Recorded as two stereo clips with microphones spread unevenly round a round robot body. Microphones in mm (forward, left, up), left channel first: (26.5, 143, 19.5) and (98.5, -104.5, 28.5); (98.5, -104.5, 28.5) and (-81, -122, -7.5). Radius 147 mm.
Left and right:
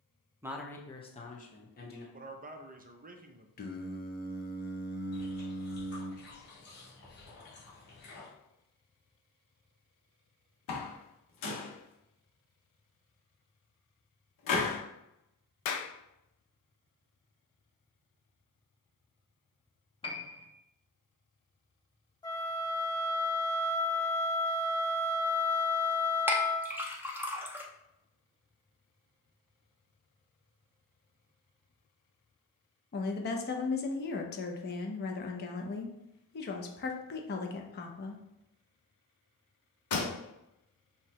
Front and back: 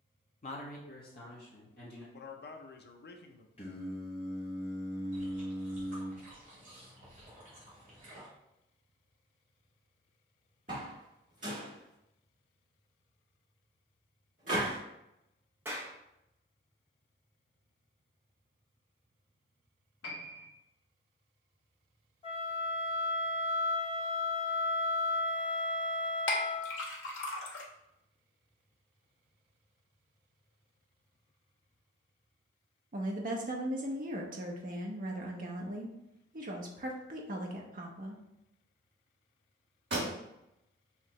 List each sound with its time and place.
0.4 s a man speaking: 5° right, 0.7 m; by 2.0 s 55° left, 1.7 m
2.1 s a man speaking: 20° right, 0.6 m
3.6 s singing: 70° left, 0.8 m
5.1 s chewing: 150° left, 2 m
10.7 s a door slam: 120° left, 1.1 m
15.7 s a clap: 110° left, 0.6 m
20.0 s a piano: 35° left, 0.9 m
22.2 s a flute: 35° left, 0.6 m
26.3 s a clink: 10° left, 1.0 m
32.9 s a woman speaking: 155° left, 0.6 m
39.9 s a pop: 140° left, 0.9 m